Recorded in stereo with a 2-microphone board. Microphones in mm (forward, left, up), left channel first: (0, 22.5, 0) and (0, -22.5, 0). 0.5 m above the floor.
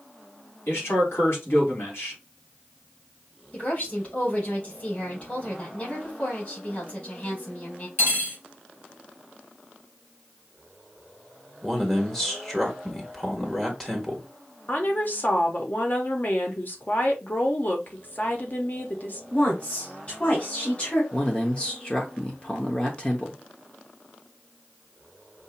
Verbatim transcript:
Ishtar cursed Gilgamesh. The Grosh seemed overjoyed to see her and told her that never before had she beheld such a handsome young man. One of them struck me upon the right temple. I never saw but one other man whose quiet, droll look excited in me the dis- Once, twice, she turned. One of them struck me upon the right temple.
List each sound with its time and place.
0.7 s a man speaking: 65° left (ahead or behind), 3 m
3.5 s a woman speaking: 35° left (ahead or behind), 4 m
8.0 s cutlery clinking: 80° left, 1.5 m
11.6 s a man speaking: 10° left (ahead or behind), 1.4 m
14.7 s a woman speaking: 45° left (ahead or behind), 1.0 m
19.3 s a woman speaking: 35° left (ahead or behind), 2.5 m
21.1 s a man speaking: 25° left (ahead or behind), 0.8 m